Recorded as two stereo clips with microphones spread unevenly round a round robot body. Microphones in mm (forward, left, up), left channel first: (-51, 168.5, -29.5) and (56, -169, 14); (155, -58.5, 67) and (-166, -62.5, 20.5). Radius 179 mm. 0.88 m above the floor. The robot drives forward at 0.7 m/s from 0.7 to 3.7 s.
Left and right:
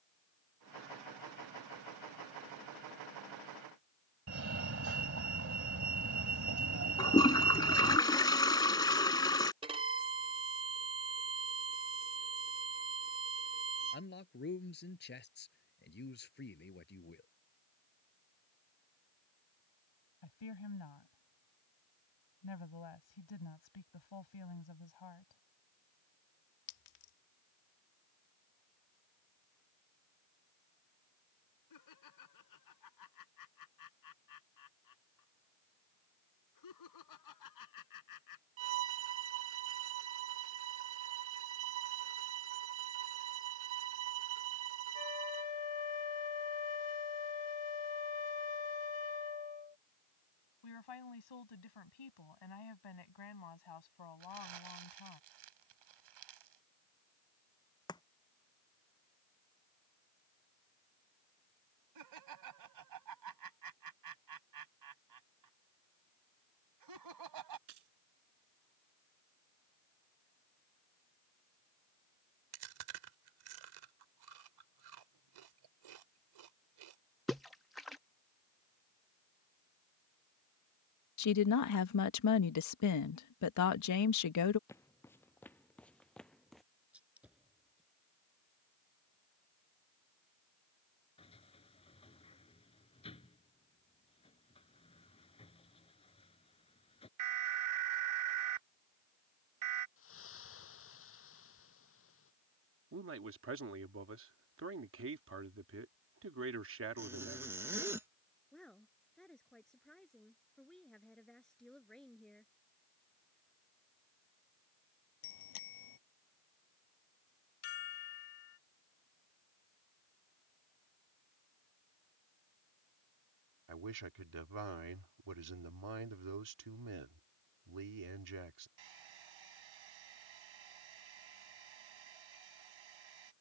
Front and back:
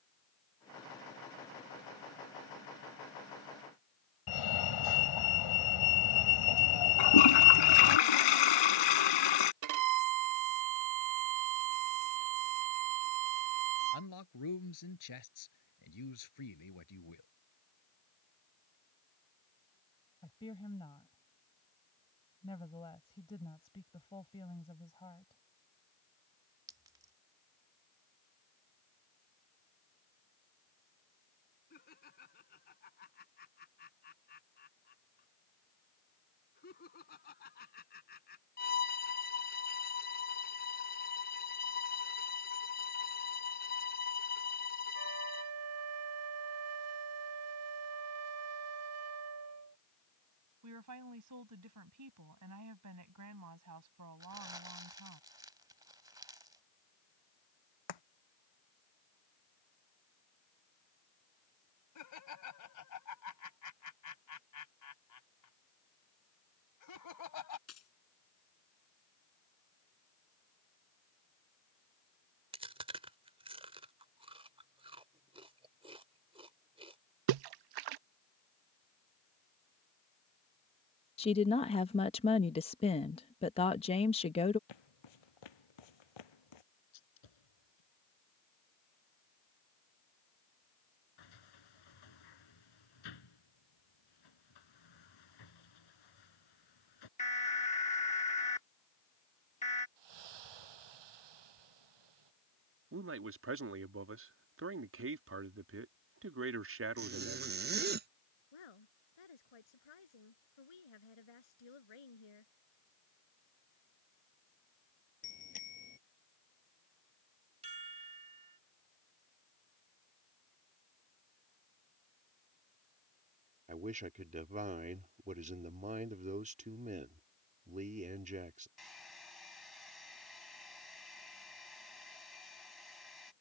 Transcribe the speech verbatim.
Unlock rooms and chests, and use freely what you will. I fear him not. Nevertheless, he did not speak the full feelings of his heart. We were finally sold to different people, and I have been at Grandma's house for a long, long time. She did not have much money to spend, but thought James should go to Moonlight was presently above us, throwing the cave part of the pit into greater shadow than ever. Well, that is quite surprising, for we have had a vast deal of rain here. I wish I could divine what is in the mind of those two men, Lee and Jackson.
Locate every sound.
4.3 s a fire alarm: 15° right
7.0 s a toilet flushing: 25° left
9.6 s a violin: 145° right
13.9 s a man speaking: 45° left
20.2 s a woman speaking: 80° left
26.7 s a clink: 100° left
31.7 s laughter: 65° left
38.6 s a violin: 60° right
45.0 s a flute: 130° left
50.6 s a woman speaking: 135° left
54.2 s crumpling: 100° right
57.9 s chopping: 25° left
62.0 s laughter: 35° right
67.7 s keys jangling: 45° right
72.5 s chewing: 105° right
77.3 s a splash: 165° right
81.2 s a woman speaking: 80° left
84.7 s footsteps: 25° left; by 86.6 s 15° left
86.9 s a gunshot: 15° left
91.2 s a sliding door: 30° left
97.2 s an alarm: 70° right
100.0 s a splash: 165° left
102.9 s a man speaking: 130° right
107.0 s a zipper: 165° right
108.5 s a woman speaking: 20° left
115.2 s a bicycle bell: 70° left
117.6 s a chime: 110° left
123.7 s a man speaking: 115° right
128.8 s a hair dryer: 90° right